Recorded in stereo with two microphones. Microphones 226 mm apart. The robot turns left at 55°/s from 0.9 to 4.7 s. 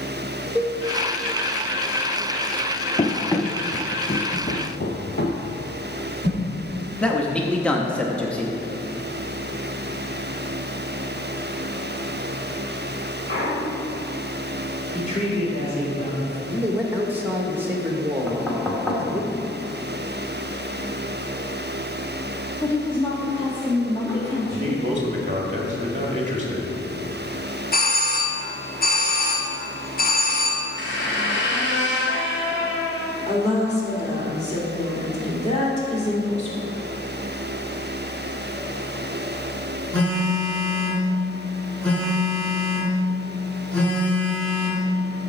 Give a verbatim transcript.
That was neatly done, said the gypsy. He treated it as a gun. And they went outside the sacred wall. But it was not the custom in my country. Most of the contents are not interesting. Alas, madame, said the Lord, that is impossible.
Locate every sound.
0.6 s a cowbell: 5° right (ahead or behind), 1.1 m
3.0 s running footsteps: 25° left (ahead or behind), 0.8 m; by 5.3 s 50° left (ahead or behind), 1.3 m
4.3 s a whoosh: 60° left (ahead or behind), 3 m; by 6.4 s 40° left (ahead or behind), 3 m
7.0 s a man speaking: 5° left (ahead or behind), 0.8 m
13.3 s a clunk: 60° left (ahead or behind), 2 m
14.9 s a man speaking: 35° left (ahead or behind), 3 m
16.5 s a man speaking: 10° right (ahead or behind), 1.1 m
18.3 s knocking: centre (ahead or behind), 1.6 m
22.6 s a woman speaking: 10° left (ahead or behind), 1.4 m
24.5 s a man speaking: 30° right (ahead or behind), 1.7 m
27.7 s a doorbell: 40° left (ahead or behind), 1.1 m
30.8 s a squeak: 55° left (ahead or behind), 2 m
33.3 s a woman speaking: 30° left (ahead or behind), 2.5 m
39.9 s a phone buzzing: 5° left (ahead or behind), 3 m